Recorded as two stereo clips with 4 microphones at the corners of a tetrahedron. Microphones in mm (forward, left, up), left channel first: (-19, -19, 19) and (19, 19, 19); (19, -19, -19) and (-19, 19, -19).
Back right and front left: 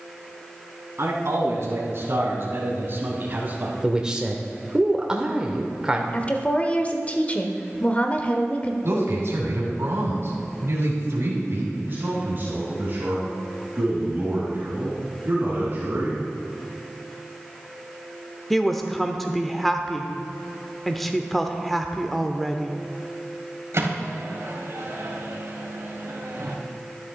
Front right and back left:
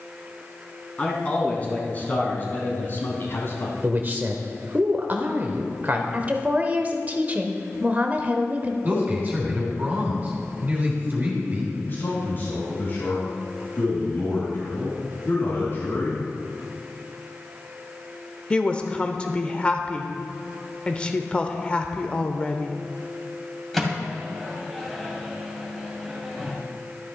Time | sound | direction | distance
1.0 | a man speaking | 20° left | 3 m
3.8 | a man speaking | 115° left | 1.0 m
6.1 | a woman speaking | straight behind | 1.0 m
8.8 | a man speaking | 70° left | 2.5 m
11.8 | a man speaking | straight ahead | 3.5 m
18.5 | a woman speaking | 55° right | 0.8 m
23.7 | a microwave | 40° left | 2.5 m